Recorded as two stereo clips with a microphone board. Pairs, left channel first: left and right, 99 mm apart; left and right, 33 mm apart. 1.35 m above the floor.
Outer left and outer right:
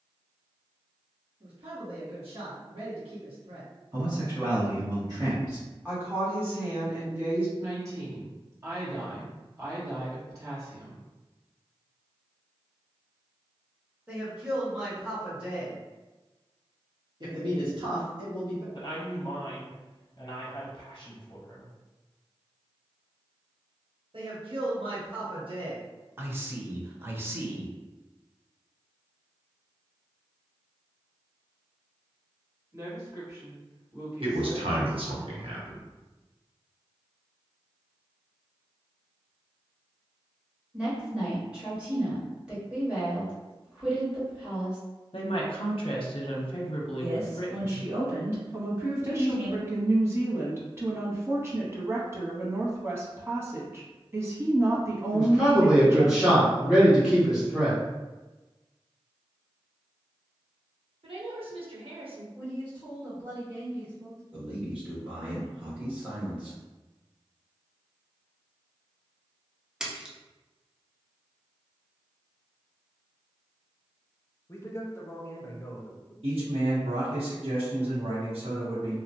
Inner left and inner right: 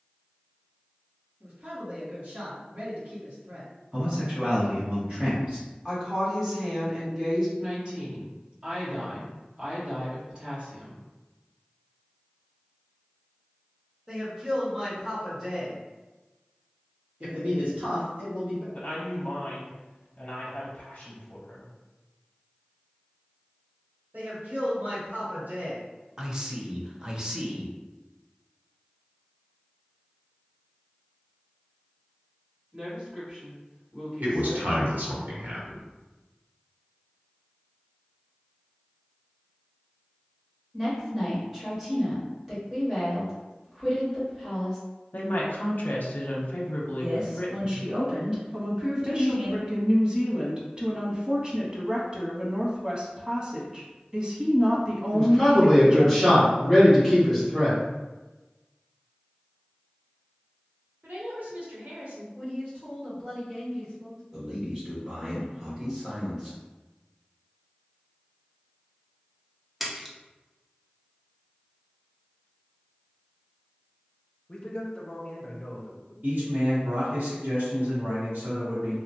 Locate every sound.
1.4 s a man speaking: 65° right (ahead or behind), 0.9 m
3.9 s a man speaking: 45° right (ahead or behind), 1.8 m
5.8 s a woman speaking: 20° right (ahead or behind), 1.3 m
7.6 s a woman speaking: 30° right (ahead or behind), 1.3 m
14.1 s a man speaking: 15° right (ahead or behind), 1.6 m
17.2 s a man speaking: 50° right (ahead or behind), 1.2 m
18.7 s a woman speaking: 40° left (ahead or behind), 0.7 m
24.1 s a man speaking: 65° right (ahead or behind), 1.0 m
26.2 s a man speaking: 25° right (ahead or behind), 0.5 m
32.7 s a woman speaking: 30° right (ahead or behind), 1.6 m
34.2 s a man speaking: 70° right (ahead or behind), 0.9 m
40.7 s a woman speaking: 10° right (ahead or behind), 1.7 m
45.1 s a woman speaking: 65° left (ahead or behind), 0.6 m
47.0 s a woman speaking: 25° right (ahead or behind), 1.5 m
48.5 s a woman speaking: 25° right (ahead or behind), 0.8 m
55.1 s a man speaking: 5° right (ahead or behind), 1.5 m
61.0 s a woman speaking: 65° right (ahead or behind), 0.9 m
62.4 s a woman speaking: 45° right (ahead or behind), 1.4 m
64.3 s a man speaking: 15° right (ahead or behind), 1.4 m
69.8 s a splash: 10° right (ahead or behind), 0.5 m
74.5 s a man speaking: 30° left (ahead or behind), 0.6 m
76.2 s a man speaking: 75° right (ahead or behind), 0.9 m